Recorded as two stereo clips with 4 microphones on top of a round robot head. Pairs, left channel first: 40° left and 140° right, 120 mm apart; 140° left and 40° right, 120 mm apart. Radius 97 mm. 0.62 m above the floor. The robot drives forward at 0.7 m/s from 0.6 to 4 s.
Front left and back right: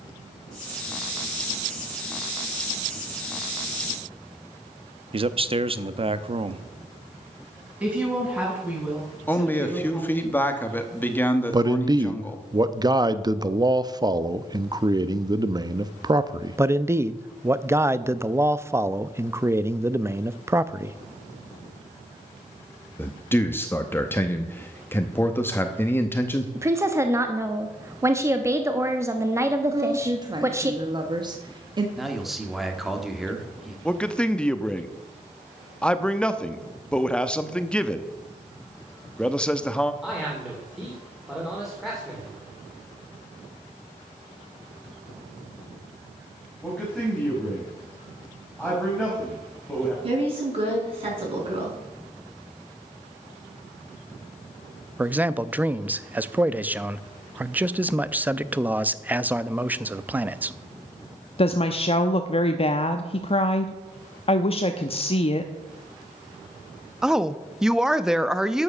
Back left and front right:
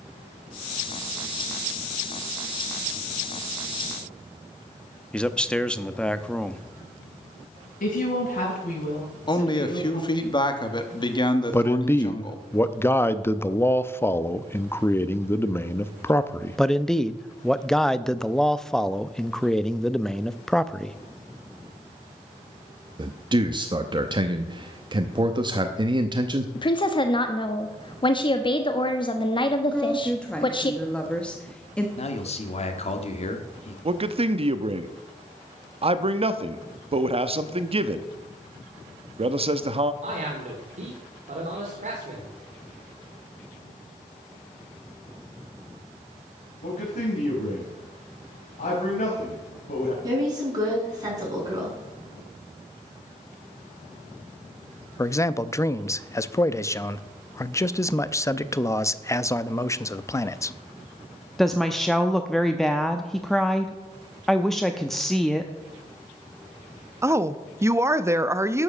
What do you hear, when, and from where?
5.1 s a man speaking: 140° right, 0.8 m
7.8 s a woman speaking: 140° left, 5.5 m
9.3 s a man speaking: 105° left, 1.2 m
11.5 s a man speaking: 160° right, 0.6 m
16.6 s a man speaking: 140° right, 0.5 m
23.0 s a man speaking: 25° right, 0.9 m
26.6 s a woman speaking: 165° left, 1.1 m
29.7 s a woman speaking: 145° right, 1.2 m
32.0 s a man speaking: 130° left, 1.7 m
33.9 s a man speaking: 40° right, 0.8 m
40.0 s a man speaking: 55° right, 2.5 m
46.6 s a man speaking: 130° left, 4 m
50.0 s a woman speaking: 100° right, 6 m
55.0 s a man speaking: 160° left, 0.6 m
61.4 s a woman speaking: 55° left, 0.7 m
67.0 s a woman speaking: 65° right, 0.6 m